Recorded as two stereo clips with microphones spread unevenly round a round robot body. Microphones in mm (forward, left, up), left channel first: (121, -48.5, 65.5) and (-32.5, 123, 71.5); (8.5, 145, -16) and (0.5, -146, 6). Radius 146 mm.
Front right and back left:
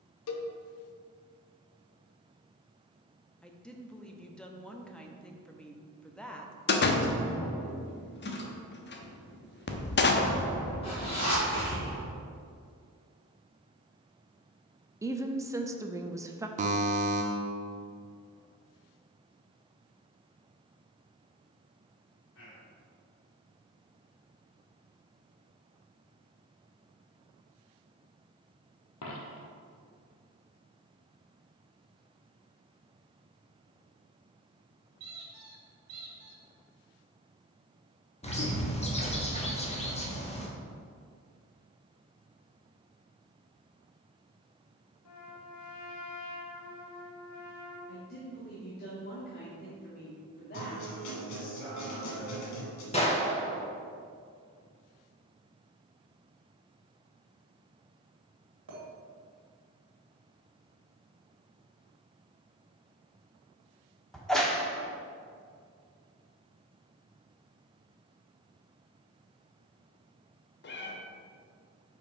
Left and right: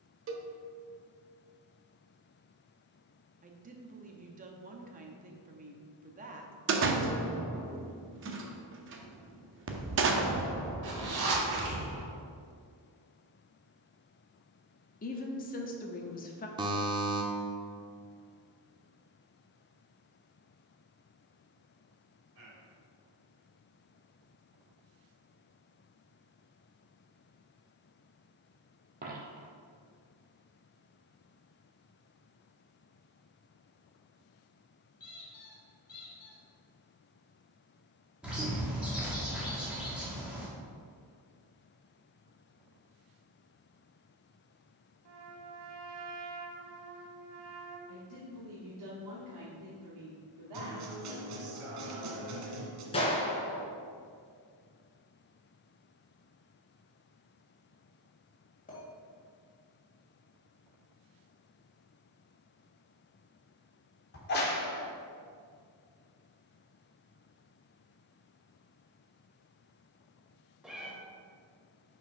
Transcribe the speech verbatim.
I didn't believe you'd done one kind thing for me for that. Even since the ring was fucking.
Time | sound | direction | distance
0.3 | a cowbell | 45° right | 0.7 m
3.4 | a woman speaking | 125° right | 0.7 m
6.7 | a door slam | 55° right | 0.9 m
10.8 | a zipper | 120° right | 1.8 m
15.0 | a woman speaking | 60° left | 0.6 m
16.6 | a buzzer | 170° right | 0.6 m
22.4 | a man speaking | 75° right | 2.5 m
29.0 | a dropped coin | 40° right | 1.1 m
35.0 | a squeak | 135° left | 1.6 m
38.2 | a bird | straight ahead | 1.4 m
45.0 | a trumpet | 55° right | 1.2 m
47.9 | a woman speaking | 90° right | 1.1 m
50.5 | a guitar | 60° right | 1.3 m
52.9 | a gunshot | 15° left | 1.7 m
58.7 | a clink | 155° left | 2 m
64.1 | a crack | 40° left | 1.5 m
70.6 | a cat meowing | 5° right | 0.9 m